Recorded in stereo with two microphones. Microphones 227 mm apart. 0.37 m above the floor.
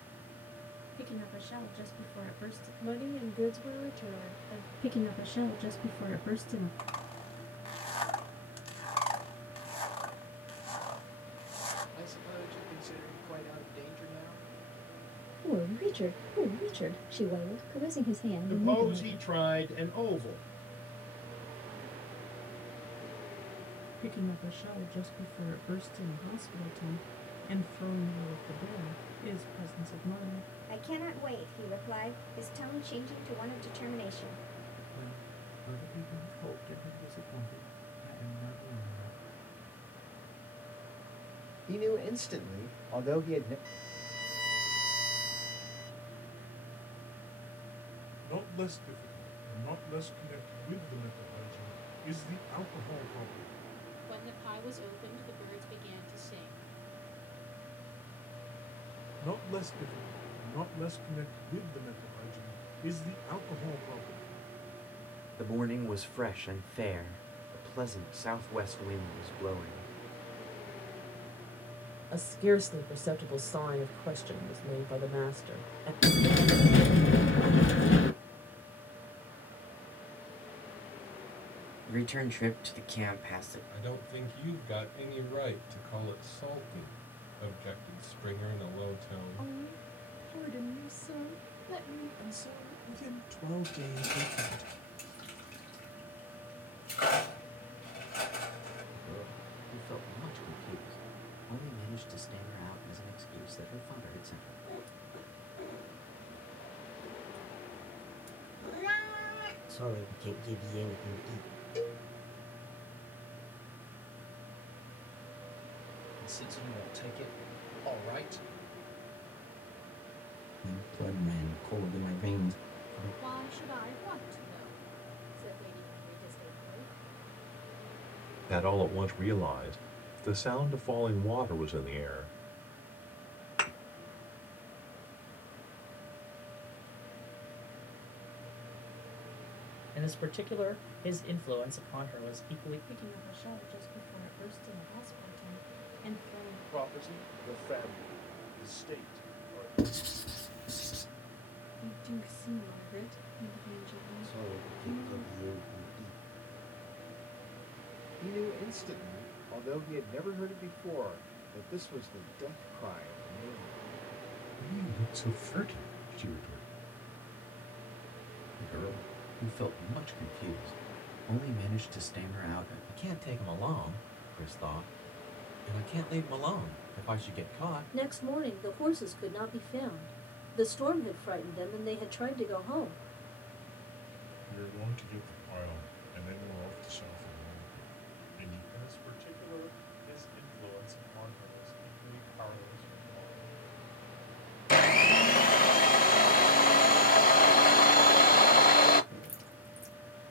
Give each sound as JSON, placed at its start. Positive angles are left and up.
{"t": 1.0, "sound": "a woman speaking", "side_deg": 45, "distance_m": 1.9}
{"t": 2.8, "sound": "a woman speaking", "side_deg": 15, "distance_m": 1.4}
{"t": 4.8, "sound": "a woman speaking", "side_deg": 55, "distance_m": 2.0}
{"t": 6.8, "sound": "a zipper", "side_deg": 25, "distance_m": 0.6}
{"t": 11.9, "sound": "a man speaking", "side_deg": 0, "distance_m": 1.4}
{"t": 15.4, "sound": "a woman speaking", "side_deg": -20, "distance_m": 1.5}
{"t": 18.5, "sound": "a man speaking", "side_deg": 50, "distance_m": 2.0}
{"t": 24.0, "sound": "a woman speaking", "side_deg": 50, "distance_m": 2.0}
{"t": 30.7, "sound": "a woman speaking", "side_deg": 25, "distance_m": 1.4}
{"t": 35.0, "sound": "a man speaking", "side_deg": 30, "distance_m": 1.9}
{"t": 41.7, "sound": "a man speaking", "side_deg": 5, "distance_m": 1.2}
{"t": 43.6, "sound": "a violin", "side_deg": -15, "distance_m": 1.0}
{"t": 48.2, "sound": "a man speaking", "side_deg": 50, "distance_m": 1.5}
{"t": 54.1, "sound": "a woman speaking", "side_deg": -30, "distance_m": 0.9}
{"t": 59.2, "sound": "a man speaking", "side_deg": 15, "distance_m": 0.8}
{"t": 65.4, "sound": "a man speaking", "side_deg": -5, "distance_m": 0.9}
{"t": 72.1, "sound": "a woman speaking", "side_deg": -10, "distance_m": 1.0}
{"t": 76.0, "sound": "a bell", "side_deg": 65, "distance_m": 0.5}
{"t": 81.9, "sound": "a man speaking", "side_deg": 50, "distance_m": 1.4}
{"t": 83.7, "sound": "a man speaking", "side_deg": 25, "distance_m": 1.9}
{"t": 89.4, "sound": "a woman speaking", "side_deg": 10, "distance_m": 1.6}
{"t": 92.2, "sound": "a woman speaking", "side_deg": 45, "distance_m": 1.8}
{"t": 93.6, "sound": "cutlery clinking", "side_deg": 45, "distance_m": 1.3}
{"t": 98.9, "sound": "a man speaking", "side_deg": 20, "distance_m": 1.2}
{"t": 104.7, "sound": "a cat meowing", "side_deg": 55, "distance_m": 1.1}
{"t": 109.7, "sound": "a man speaking", "side_deg": 0, "distance_m": 1.6}
{"t": 111.8, "sound": "a cowbell", "side_deg": 10, "distance_m": 1.6}
{"t": 116.2, "sound": "a man speaking", "side_deg": 35, "distance_m": 1.9}
{"t": 120.6, "sound": "a man speaking", "side_deg": 40, "distance_m": 1.4}
{"t": 123.2, "sound": "a woman speaking", "side_deg": -25, "distance_m": 0.9}
{"t": 128.5, "sound": "a man speaking", "side_deg": 5, "distance_m": 0.9}
{"t": 133.6, "sound": "a thud", "side_deg": 70, "distance_m": 1.6}
{"t": 139.9, "sound": "a man speaking", "side_deg": 35, "distance_m": 0.9}
{"t": 142.9, "sound": "a woman speaking", "side_deg": 40, "distance_m": 1.3}
{"t": 146.7, "sound": "a man speaking", "side_deg": 20, "distance_m": 1.2}
{"t": 149.8, "sound": "writing", "side_deg": 45, "distance_m": 1.5}
{"t": 151.8, "sound": "a woman speaking", "side_deg": 55, "distance_m": 1.4}
{"t": 154.2, "sound": "a man speaking", "side_deg": -15, "distance_m": 0.9}
{"t": 158.2, "sound": "a man speaking", "side_deg": -10, "distance_m": 0.9}
{"t": 164.6, "sound": "a man speaking", "side_deg": 45, "distance_m": 1.7}
{"t": 168.6, "sound": "a man speaking", "side_deg": 35, "distance_m": 2.0}
{"t": 172.9, "sound": "a man speaking", "side_deg": 25, "distance_m": 1.5}
{"t": 177.9, "sound": "a woman speaking", "side_deg": 15, "distance_m": 1.0}
{"t": 184.5, "sound": "a man speaking", "side_deg": 45, "distance_m": 2.0}
{"t": 188.7, "sound": "a man speaking", "side_deg": 45, "distance_m": 1.9}
{"t": 194.7, "sound": "a blender", "side_deg": 40, "distance_m": 0.5}
{"t": 199.1, "sound": "dripping", "side_deg": 40, "distance_m": 1.1}